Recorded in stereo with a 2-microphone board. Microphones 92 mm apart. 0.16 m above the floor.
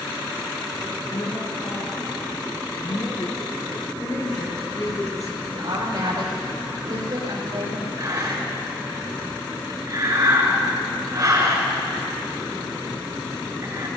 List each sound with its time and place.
1.1 s a woman speaking: 55° left (ahead or behind), 2.5 m
4.0 s a woman speaking: 40° left (ahead or behind), 2.5 m
5.5 s a woman speaking: 65° right (ahead or behind), 4 m
8.0 s breathing: 45° right (ahead or behind), 2 m